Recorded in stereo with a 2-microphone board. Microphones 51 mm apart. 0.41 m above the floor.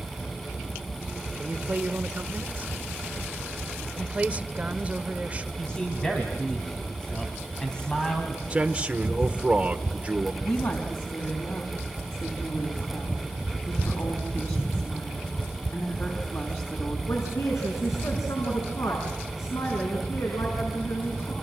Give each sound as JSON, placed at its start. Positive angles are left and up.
{"t": 1.4, "sound": "a man speaking", "side_deg": -35, "distance_m": 0.9}
{"t": 4.0, "sound": "a woman speaking", "side_deg": -30, "distance_m": 1.0}
{"t": 5.6, "sound": "a man speaking", "side_deg": 15, "distance_m": 3.0}
{"t": 8.5, "sound": "a man speaking", "side_deg": -20, "distance_m": 1.1}
{"t": 10.4, "sound": "a woman speaking", "side_deg": 55, "distance_m": 4.0}
{"t": 17.1, "sound": "a woman speaking", "side_deg": 75, "distance_m": 5.5}